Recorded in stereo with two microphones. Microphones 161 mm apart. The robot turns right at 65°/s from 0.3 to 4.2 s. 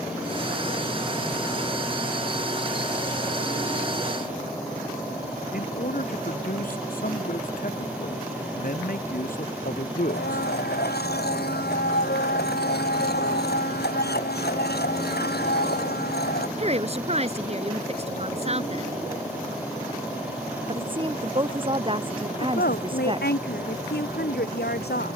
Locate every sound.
5.5 s a man speaking: 60° left (ahead or behind)
10.1 s a blender: 80° left
16.6 s a woman speaking: 40° right (ahead or behind)
20.7 s a woman speaking: 30° right (ahead or behind)
22.4 s a woman speaking: 85° left